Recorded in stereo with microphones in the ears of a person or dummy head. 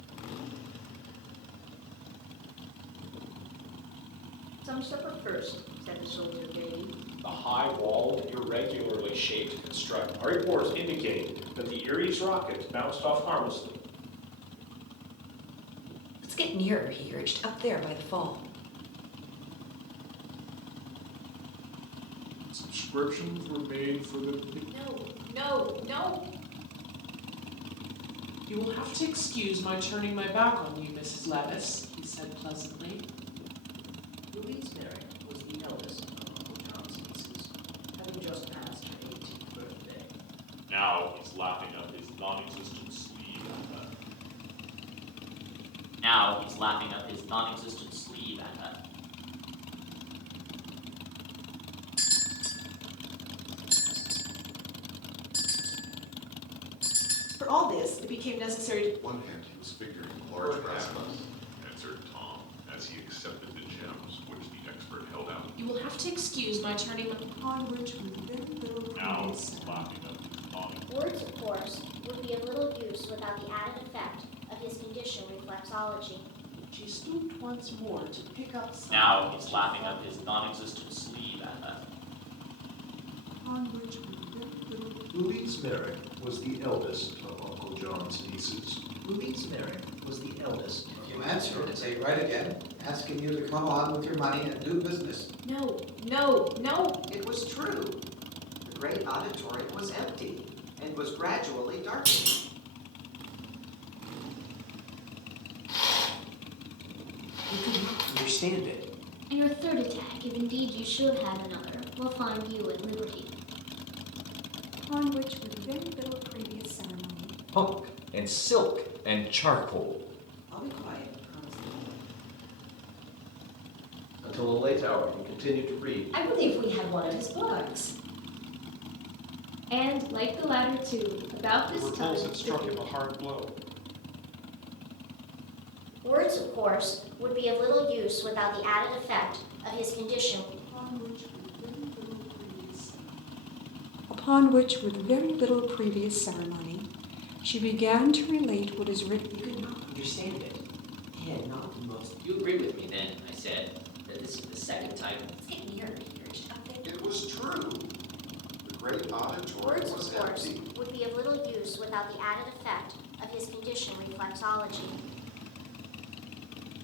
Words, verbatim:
Some supper first, said the soldier gaily. The high walled, irregularly shaped construction reports indicate that the Erie's rockets bounced off harmlessly. Let's get nearer, he urged, up there by the fall. Subscriptions were made for the... No, no, no! You will have to excuse my turning my back on you, Missus Levis, he said pleasantly. Louise Merrick was the eldest of Uncle Tom's nieces, having just passed her eighteenth birthday. Now he's laughing up his non-existent sleeve at her. Now he's laughing up his non-existent sleeve at her. For all this, it became necessary to... One hand he was figuring a large brass bus, answered Tom, as he accepted the gems which the expert held out. You will have to excuse my turning upon which with very little now he's laughing up his non-existent. Words, of course, would be of little use without the added effect of his condition reflexology. She stooped once more to pick up something. Now he's laughing up his non-existent sleeve at her. On which Louise Merrick was the eldest of Uncle John's nieces. Louise Merrick was the eldest. If you answer it, say right again, asking you to come on with your money and do business. No, no, no. It was true. The great auditorium was empty and was gradually darkening. We could not understand it. And your third attack, if indeed you should have another, will find you at liberty. Upon which, with very little previous ceremony, punk and silk and charcoal. I'll be quiet, promise me. Until a late hour, he continued to read. I believe we had one of his books. And, like the latter two, about this time... The repulse had struck him a hard blow. Words, of course, would be of little use without the added effect of his condition. Upon which, with very little previous ceremony, she began to relate what is written. You could not understand it. And not the most. You agree with me then, I said, that this is the second time. Let's get nearer, he urged. Up there. It was true. The great auditorium was empty. Words, of course, would be of little use without the added effect of his condition reflexology.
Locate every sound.
4.6 s a woman speaking: 25° right (ahead or behind), 0.9 m; by 7.0 s 70° right (ahead or behind), 1.1 m
7.2 s a man speaking: 40° right (ahead or behind), 1.7 m
10.2 s a man speaking: 5° left (ahead or behind), 2 m
16.2 s a woman speaking: 25° left (ahead or behind), 0.6 m
22.5 s a man speaking: 50° right (ahead or behind), 0.6 m
24.7 s a woman speaking: 20° right (ahead or behind), 1.6 m
28.5 s a woman speaking: 25° left (ahead or behind), 0.7 m
34.3 s a man speaking: 50° right (ahead or behind), 0.9 m
40.7 s a man speaking: 40° right (ahead or behind), 1.6 m
46.0 s a man speaking: centre (ahead or behind), 2.0 m
52.0 s a bell: 30° right (ahead or behind), 1.4 m
57.4 s a woman speaking: centre (ahead or behind), 1.0 m
59.0 s a man speaking: 25° left (ahead or behind), 1.2 m
60.4 s a man speaking: 15° right (ahead or behind), 1.1 m
65.6 s a woman speaking: 40° right (ahead or behind), 1.1 m
67.2 s a woman speaking: 70° right (ahead or behind), 1.1 m
69.0 s a man speaking: 20° left (ahead or behind), 0.8 m
70.9 s a woman speaking: 10° left (ahead or behind), 0.8 m
76.7 s a woman speaking: 20° right (ahead or behind), 0.9 m
78.9 s a man speaking: 10° right (ahead or behind), 1.6 m
83.3 s a woman speaking: 70° right (ahead or behind), 0.6 m
85.1 s a man speaking: 5° left (ahead or behind), 1.6 m
89.0 s a man speaking: 50° right (ahead or behind), 1.6 m
90.9 s a man speaking: 50° right (ahead or behind), 1.8 m
95.4 s a woman speaking: 20° left (ahead or behind), 1.5 m
97.1 s a man speaking: 5° right (ahead or behind), 1.2 m
102.0 s a clunk: 30° right (ahead or behind), 1.7 m
105.7 s a rattle: 25° left (ahead or behind), 0.5 m
107.5 s a woman speaking: 35° left (ahead or behind), 0.7 m
109.3 s a woman speaking: 60° right (ahead or behind), 0.8 m
114.7 s a woman speaking: 15° left (ahead or behind), 0.9 m
117.5 s a man speaking: 50° left (ahead or behind), 0.6 m
120.5 s a woman speaking: 40° left (ahead or behind), 2.5 m
124.2 s a man speaking: 35° left (ahead or behind), 2.0 m
126.1 s a woman speaking: 50° right (ahead or behind), 1.9 m
129.7 s a woman speaking: 20° right (ahead or behind), 0.7 m
131.7 s a man speaking: 5° left (ahead or behind), 1.0 m
136.0 s a woman speaking: 45° right (ahead or behind), 1.0 m
140.5 s a woman speaking: 10° left (ahead or behind), 1.6 m
144.1 s a woman speaking: 35° left (ahead or behind), 0.5 m
149.3 s a woman speaking: 20° left (ahead or behind), 1.0 m
152.2 s a man speaking: 45° right (ahead or behind), 0.7 m
155.3 s a woman speaking: 15° right (ahead or behind), 1.8 m
156.8 s a man speaking: 40° right (ahead or behind), 1.8 m
159.6 s a woman speaking: 50° left (ahead or behind), 0.7 m